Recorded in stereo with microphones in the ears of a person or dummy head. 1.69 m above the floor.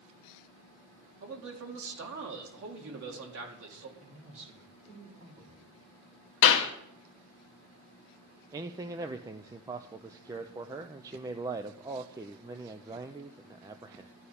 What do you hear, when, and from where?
1.2 s a man speaking: 70° right (ahead or behind), 2 m
4.0 s a man speaking: 40° right (ahead or behind), 3.5 m
6.4 s a clap: 65° left (ahead or behind), 1.3 m
8.5 s a man speaking: 20° right (ahead or behind), 0.5 m